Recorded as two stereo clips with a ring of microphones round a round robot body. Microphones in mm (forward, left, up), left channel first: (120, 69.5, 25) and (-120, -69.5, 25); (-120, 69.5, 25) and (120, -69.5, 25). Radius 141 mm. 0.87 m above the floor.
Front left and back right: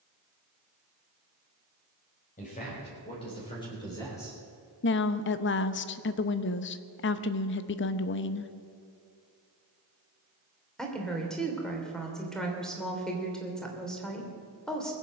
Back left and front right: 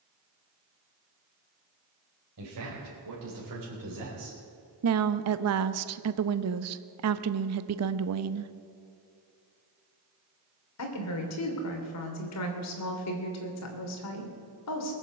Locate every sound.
2.4 s a man speaking: 35° right, 4.5 m; by 4.4 s 50° right, 3.5 m
4.8 s a woman speaking: 15° right, 0.8 m
10.8 s a woman speaking: 120° left, 3 m